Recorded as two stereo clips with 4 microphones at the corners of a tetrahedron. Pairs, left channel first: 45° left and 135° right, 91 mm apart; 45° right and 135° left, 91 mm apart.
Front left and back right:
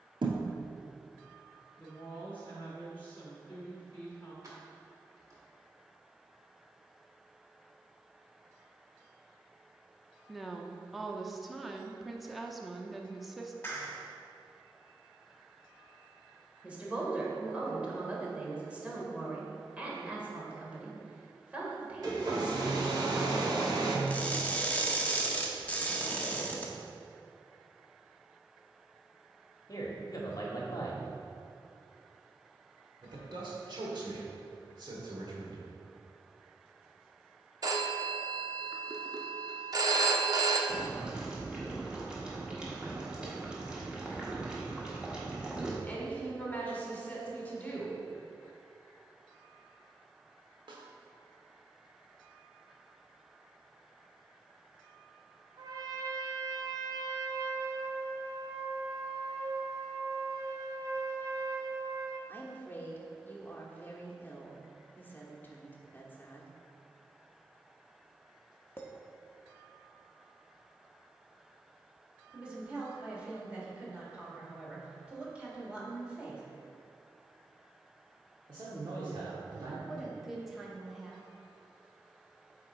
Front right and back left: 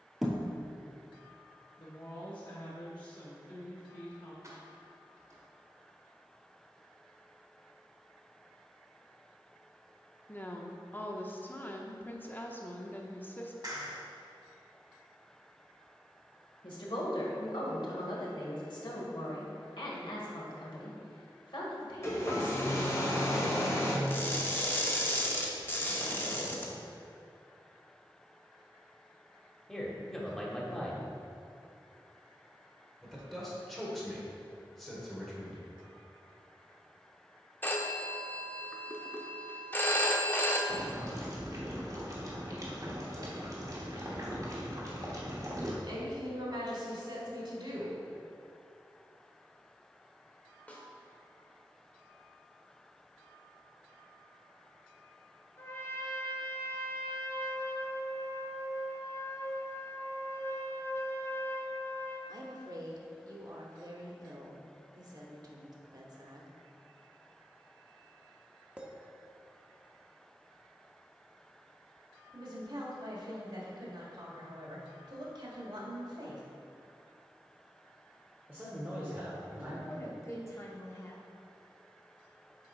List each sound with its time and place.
0.2 s a thud: 135° right, 1.1 m
1.8 s a woman speaking: 20° right, 1.5 m
4.4 s keys jangling: straight behind, 1.4 m
10.3 s a woman speaking: 45° right, 0.6 m
13.6 s a clap: 110° left, 1.6 m
16.6 s a woman speaking: 60° right, 1.8 m
22.0 s a hair dryer: 100° right, 1.3 m
24.1 s crushing: 10° right, 0.8 m
29.7 s a man speaking: 35° left, 1.2 m
33.0 s a man speaking: 135° right, 1.9 m
37.6 s a phone ringing: 105° right, 0.7 m
40.7 s boiling: 150° left, 1.5 m
45.8 s a woman speaking: 115° left, 1.8 m
50.7 s a snare drum: 115° right, 1.1 m
55.6 s a trumpet: 100° right, 0.7 m
62.3 s a woman speaking: 110° left, 1.1 m
68.8 s a clink: 75° left, 0.7 m
72.3 s a woman speaking: 150° left, 1.8 m
78.5 s a man speaking: 160° right, 1.4 m
79.9 s a woman speaking: 50° right, 1.2 m